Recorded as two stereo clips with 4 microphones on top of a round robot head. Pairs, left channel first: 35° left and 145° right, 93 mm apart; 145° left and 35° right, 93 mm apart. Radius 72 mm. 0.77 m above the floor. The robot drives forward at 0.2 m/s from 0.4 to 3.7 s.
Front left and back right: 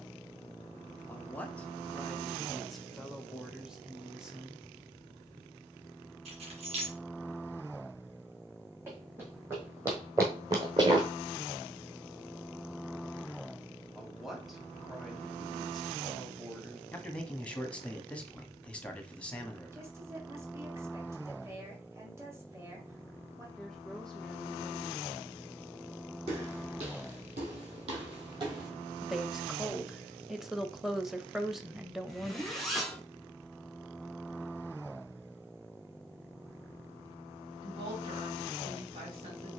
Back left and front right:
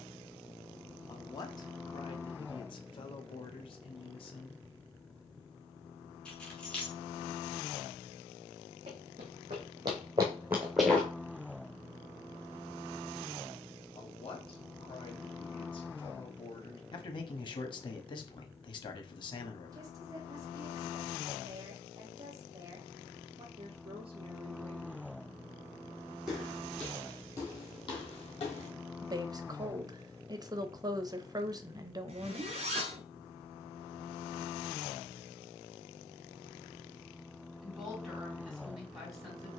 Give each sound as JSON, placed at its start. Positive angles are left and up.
{"t": 1.1, "sound": "a woman speaking", "azimuth_deg": 100, "distance_m": 1.0}
{"t": 6.2, "sound": "keys jangling", "azimuth_deg": -135, "distance_m": 1.6}
{"t": 8.9, "sound": "running footsteps", "azimuth_deg": -75, "distance_m": 2.5}
{"t": 13.9, "sound": "a woman speaking", "azimuth_deg": 125, "distance_m": 1.6}
{"t": 16.9, "sound": "a man speaking", "azimuth_deg": 110, "distance_m": 1.0}
{"t": 19.7, "sound": "a woman speaking", "azimuth_deg": -85, "distance_m": 1.8}
{"t": 23.6, "sound": "a woman speaking", "azimuth_deg": -55, "distance_m": 1.9}
{"t": 26.3, "sound": "footsteps", "azimuth_deg": -120, "distance_m": 2.0}
{"t": 29.0, "sound": "a woman speaking", "azimuth_deg": -60, "distance_m": 0.7}
{"t": 32.1, "sound": "a zipper", "azimuth_deg": -55, "distance_m": 1.1}
{"t": 37.6, "sound": "a woman speaking", "azimuth_deg": -120, "distance_m": 3.0}